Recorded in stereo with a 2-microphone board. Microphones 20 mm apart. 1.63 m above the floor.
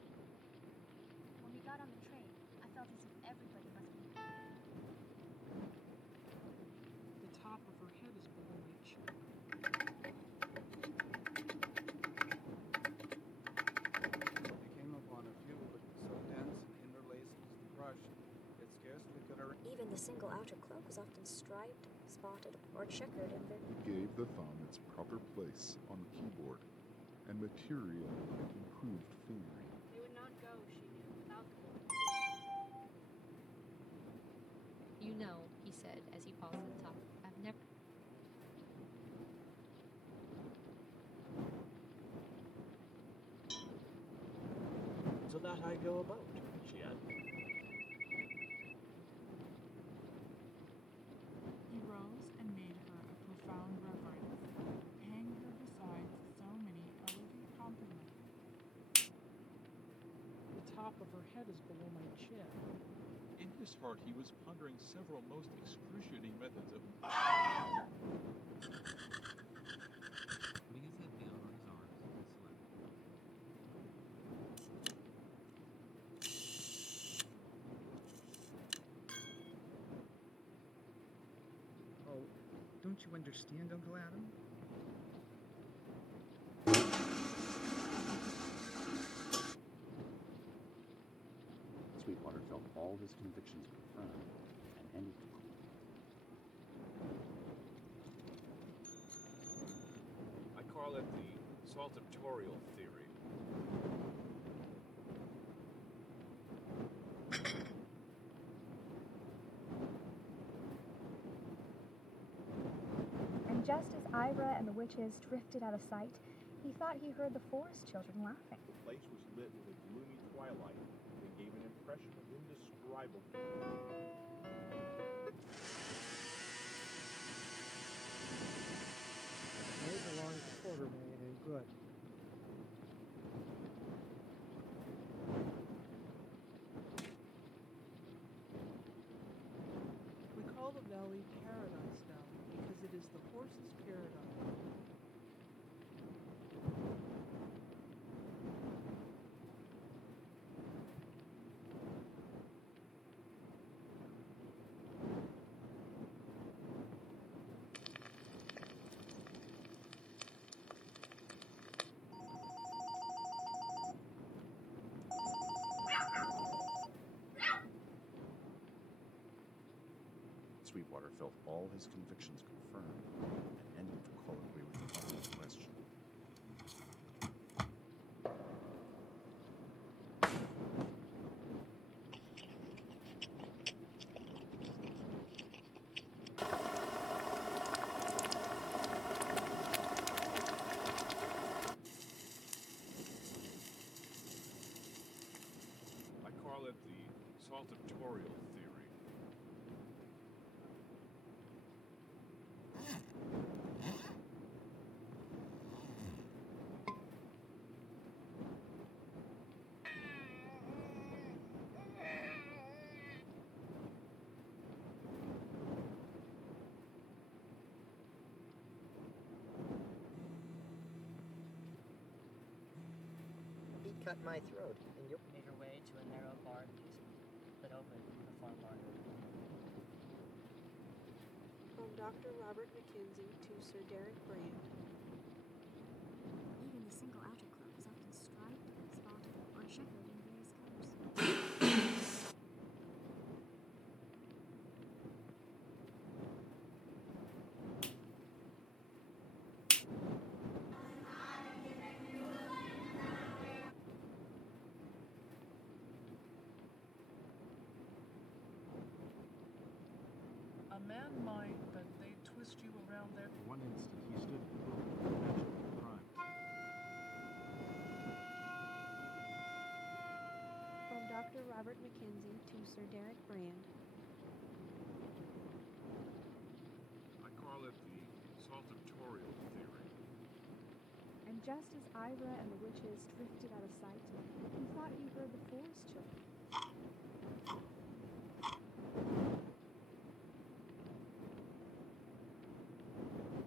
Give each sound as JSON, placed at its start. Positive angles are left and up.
{"t": 1.4, "sound": "a woman speaking", "side_deg": 60}
{"t": 4.2, "sound": "a piano", "side_deg": -5}
{"t": 7.2, "sound": "a woman speaking", "side_deg": 0}
{"t": 9.1, "sound": "typing on a keyboard", "side_deg": 75}
{"t": 14.6, "sound": "a man speaking", "side_deg": 75}
{"t": 19.6, "sound": "a woman speaking", "side_deg": 5}
{"t": 23.7, "sound": "a man speaking", "side_deg": -45}
{"t": 29.9, "sound": "a woman speaking", "side_deg": 40}
{"t": 31.9, "sound": "an alarm", "side_deg": -20}
{"t": 35.0, "sound": "a woman speaking", "side_deg": -25}
{"t": 36.5, "sound": "a snare drum", "side_deg": -80}
{"t": 43.5, "sound": "a cowbell", "side_deg": -15}
{"t": 45.3, "sound": "a man speaking", "side_deg": 65}
{"t": 47.1, "sound": "an alarm", "side_deg": 20}
{"t": 51.7, "sound": "a woman speaking", "side_deg": 25}
{"t": 57.1, "sound": "a clap", "side_deg": 40}
{"t": 60.5, "sound": "a woman speaking", "side_deg": 40}
{"t": 63.4, "sound": "a man speaking", "side_deg": -80}
{"t": 67.0, "sound": "a scream", "side_deg": 35}
{"t": 68.6, "sound": "breathing", "side_deg": 10}
{"t": 70.7, "sound": "a man speaking", "side_deg": 10}
{"t": 74.6, "sound": "a camera shutter", "side_deg": -30}
{"t": 79.1, "sound": "a clink", "side_deg": 80}
{"t": 82.0, "sound": "a man speaking", "side_deg": 85}
{"t": 86.7, "sound": "a drill", "side_deg": 20}
{"t": 92.0, "sound": "a man speaking", "side_deg": 45}
{"t": 94.4, "sound": "a child speaking", "side_deg": 60}
{"t": 98.8, "sound": "a bicycle bell", "side_deg": 75}
{"t": 100.5, "sound": "a man speaking", "side_deg": -10}
{"t": 107.3, "sound": "dishes clattering", "side_deg": 5}
{"t": 113.5, "sound": "a woman speaking", "side_deg": 60}
{"t": 118.7, "sound": "a man speaking", "side_deg": -65}
{"t": 123.3, "sound": "a piano", "side_deg": 60}
{"t": 125.4, "sound": "a blender", "side_deg": 10}
{"t": 129.8, "sound": "a man speaking", "side_deg": 30}
{"t": 137.0, "sound": "crushing", "side_deg": 5}
{"t": 140.3, "sound": "a woman speaking", "side_deg": -65}
{"t": 146.7, "sound": "an explosion", "side_deg": -15}
{"t": 150.9, "sound": "an explosion", "side_deg": -25}
{"t": 157.7, "sound": "frying", "side_deg": 60}
{"t": 162.1, "sound": "a phone ringing", "side_deg": 20}
{"t": 165.9, "sound": "an explosion", "side_deg": 70}
{"t": 170.7, "sound": "a man speaking", "side_deg": -30}
{"t": 174.7, "sound": "a drawer", "side_deg": 5}
{"t": 178.2, "sound": "a gunshot", "side_deg": -20}
{"t": 180.2, "sound": "a door slam", "side_deg": 10}
{"t": 182.1, "sound": "chewing", "side_deg": 5}
{"t": 186.4, "sound": "boiling", "side_deg": -15}
{"t": 191.8, "sound": "frying", "side_deg": 5}
{"t": 196.2, "sound": "a man speaking", "side_deg": 0}
{"t": 202.7, "sound": "a zipper", "side_deg": 60}
{"t": 206.9, "sound": "a scream", "side_deg": -40}
{"t": 209.8, "sound": "a baby crying", "side_deg": 5}
{"t": 220.1, "sound": "a phone buzzing", "side_deg": -35}
{"t": 223.8, "sound": "a man speaking", "side_deg": 5}
{"t": 225.3, "sound": "a man speaking", "side_deg": 20}
{"t": 231.8, "sound": "a woman speaking", "side_deg": -10}
{"t": 236.6, "sound": "a woman speaking", "side_deg": 5}
{"t": 241.2, "sound": "throat clearing", "side_deg": -30}
{"t": 247.8, "sound": "a clap", "side_deg": 60}
{"t": 250.7, "sound": "singing", "side_deg": 20}
{"t": 260.7, "sound": "a woman speaking", "side_deg": -5}
{"t": 263.4, "sound": "a man speaking", "side_deg": 70}
{"t": 266.1, "sound": "a flute", "side_deg": 10}
{"t": 270.9, "sound": "a woman speaking", "side_deg": 70}
{"t": 277.2, "sound": "a man speaking", "side_deg": 40}
{"t": 281.3, "sound": "a woman speaking", "side_deg": 55}
{"t": 286.1, "sound": "ticking", "side_deg": -10}